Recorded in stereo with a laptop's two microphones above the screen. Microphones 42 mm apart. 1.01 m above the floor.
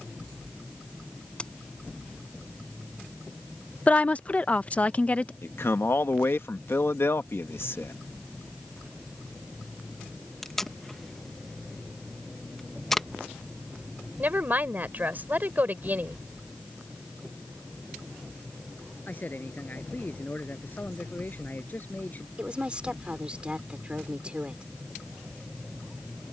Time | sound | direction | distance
1.4 | a crack | 25° left (ahead or behind) | ?
3.9 | a woman speaking | 35° left (ahead or behind) | ?
5.4 | a man speaking | 65° left (ahead or behind) | ?
10.4 | tape being pulled | 5° left (ahead or behind) | ?
14.2 | a woman speaking | 45° right (ahead or behind) | ?
19.1 | a man speaking | 45° left (ahead or behind) | ?
22.4 | a woman speaking | 25° right (ahead or behind) | ?